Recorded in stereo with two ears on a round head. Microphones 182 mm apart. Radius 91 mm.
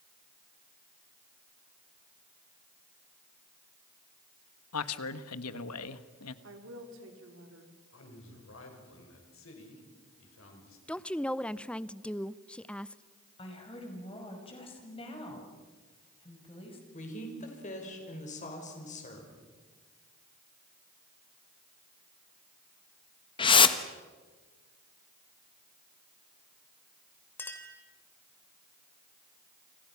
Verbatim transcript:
Oxford had given way, and I will take your letter. On his arrival in that city, he found this. Don't you know what I'm trying to do? She asked. I heard him roar just now. And please reheat the fish in the sauce and serve.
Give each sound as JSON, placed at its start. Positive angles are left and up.
{"t": 4.7, "sound": "a man speaking", "side_deg": 85, "distance_m": 1.4}
{"t": 6.4, "sound": "a woman speaking", "side_deg": -70, "distance_m": 3.5}
{"t": 7.9, "sound": "a man speaking", "side_deg": 70, "distance_m": 6.5}
{"t": 10.9, "sound": "a woman speaking", "side_deg": 5, "distance_m": 0.6}
{"t": 13.4, "sound": "a woman speaking", "side_deg": 25, "distance_m": 5.5}
{"t": 16.9, "sound": "a woman speaking", "side_deg": 35, "distance_m": 6.0}
{"t": 23.4, "sound": "a whoosh", "side_deg": 25, "distance_m": 1.3}
{"t": 27.4, "sound": "a clink", "side_deg": 10, "distance_m": 2.5}